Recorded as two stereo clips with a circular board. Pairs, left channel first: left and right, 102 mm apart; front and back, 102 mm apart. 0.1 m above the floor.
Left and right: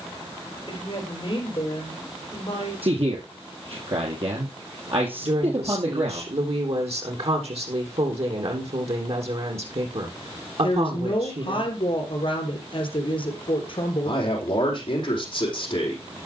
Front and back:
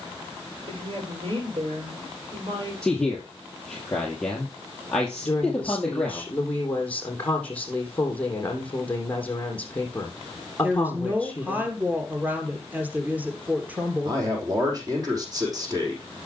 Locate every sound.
0.7 s a woman speaking: 135° left, 8.5 m
2.8 s a man speaking: 85° right, 2.5 m
5.2 s a woman speaking: 75° right, 3.5 m
10.6 s a woman speaking: 110° left, 2.5 m
14.1 s a man speaking: 125° left, 5 m